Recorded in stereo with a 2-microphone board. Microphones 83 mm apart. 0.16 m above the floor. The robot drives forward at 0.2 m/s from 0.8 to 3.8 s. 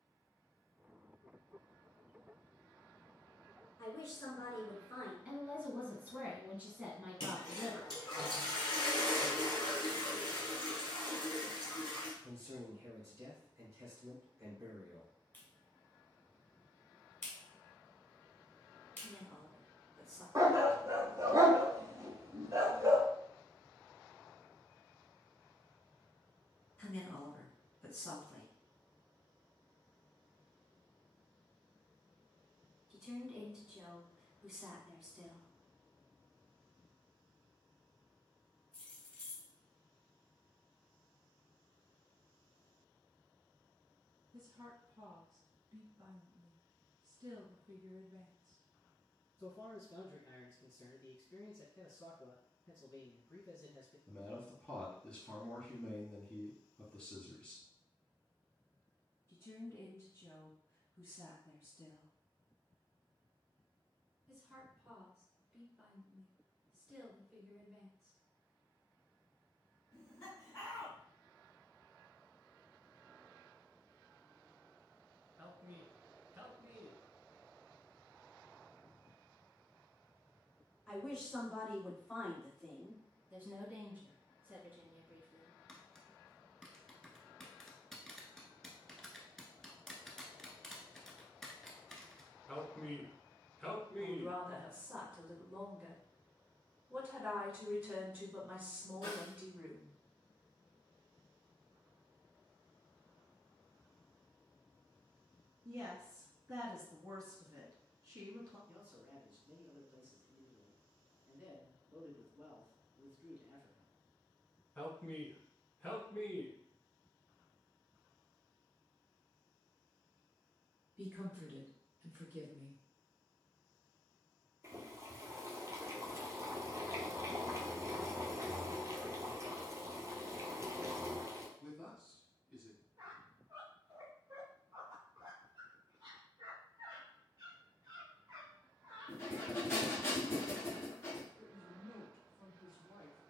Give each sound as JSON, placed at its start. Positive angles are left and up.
{"t": 3.8, "sound": "a woman speaking", "side_deg": 50, "distance_m": 1.9}
{"t": 5.2, "sound": "a woman speaking", "side_deg": -15, "distance_m": 1.4}
{"t": 7.2, "sound": "a toilet flushing", "side_deg": 70, "distance_m": 0.9}
{"t": 12.2, "sound": "a man speaking", "side_deg": -30, "distance_m": 1.4}
{"t": 15.3, "sound": "a clap", "side_deg": 20, "distance_m": 0.9}
{"t": 19.0, "sound": "a woman speaking", "side_deg": 0, "distance_m": 1.2}
{"t": 20.4, "sound": "a dog barking", "side_deg": -40, "distance_m": 0.6}
{"t": 26.8, "sound": "a woman speaking", "side_deg": 25, "distance_m": 1.4}
{"t": 32.9, "sound": "a woman speaking", "side_deg": -5, "distance_m": 1.0}
{"t": 38.7, "sound": "keys jangling", "side_deg": 5, "distance_m": 1.2}
{"t": 44.3, "sound": "a woman speaking", "side_deg": -50, "distance_m": 1.7}
{"t": 49.4, "sound": "a man speaking", "side_deg": 30, "distance_m": 1.4}
{"t": 54.1, "sound": "a man speaking", "side_deg": 15, "distance_m": 1.6}
{"t": 59.3, "sound": "a woman speaking", "side_deg": 30, "distance_m": 1.8}
{"t": 64.3, "sound": "a woman speaking", "side_deg": -10, "distance_m": 1.6}
{"t": 69.9, "sound": "laughter", "side_deg": 35, "distance_m": 1.7}
{"t": 75.4, "sound": "a man speaking", "side_deg": -25, "distance_m": 1.1}
{"t": 80.9, "sound": "a woman speaking", "side_deg": 5, "distance_m": 1.6}
{"t": 83.3, "sound": "a woman speaking", "side_deg": -20, "distance_m": 1.5}
{"t": 85.7, "sound": "tapping", "side_deg": 5, "distance_m": 0.7}
{"t": 92.5, "sound": "a man speaking", "side_deg": 10, "distance_m": 1.1}
{"t": 94.0, "sound": "a woman speaking", "side_deg": -15, "distance_m": 1.4}
{"t": 99.0, "sound": "a snare drum", "side_deg": 70, "distance_m": 1.3}
{"t": 105.7, "sound": "a woman speaking", "side_deg": -40, "distance_m": 2.0}
{"t": 108.7, "sound": "a man speaking", "side_deg": -20, "distance_m": 1.6}
{"t": 114.8, "sound": "a man speaking", "side_deg": 20, "distance_m": 1.2}
{"t": 121.0, "sound": "a woman speaking", "side_deg": -20, "distance_m": 1.9}
{"t": 124.6, "sound": "boiling", "side_deg": -35, "distance_m": 0.7}
{"t": 131.6, "sound": "a man speaking", "side_deg": 0, "distance_m": 1.7}
{"t": 133.0, "sound": "a squeak", "side_deg": -45, "distance_m": 1.9}
{"t": 139.1, "sound": "breathing", "side_deg": 30, "distance_m": 1.0}
{"t": 141.4, "sound": "a woman speaking", "side_deg": 50, "distance_m": 1.8}